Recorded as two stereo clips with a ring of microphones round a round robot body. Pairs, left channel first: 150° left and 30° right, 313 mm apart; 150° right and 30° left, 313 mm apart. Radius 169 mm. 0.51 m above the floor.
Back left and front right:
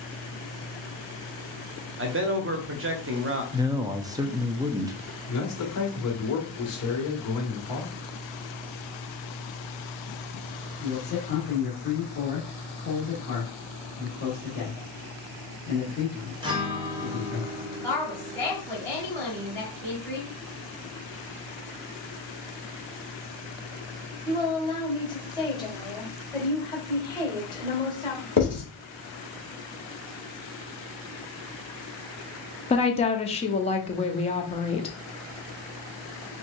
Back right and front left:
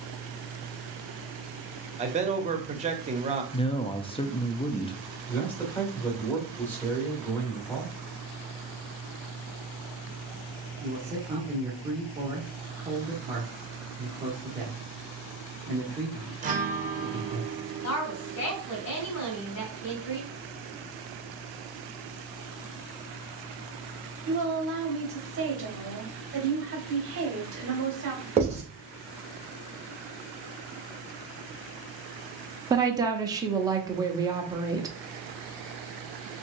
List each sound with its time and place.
2.0 s a man speaking: 25° right, 1.0 m
3.5 s a man speaking: 95° right, 0.7 m
5.3 s a man speaking: 125° left, 1.9 m
10.8 s a man speaking: 100° left, 1.7 m
16.4 s a guitar: 20° left, 1.2 m
17.8 s a woman speaking: 130° right, 1.8 m
24.2 s a woman speaking: 75° left, 1.9 m
28.4 s writing: 100° left, 2.5 m
32.7 s a woman speaking: 100° left, 0.9 m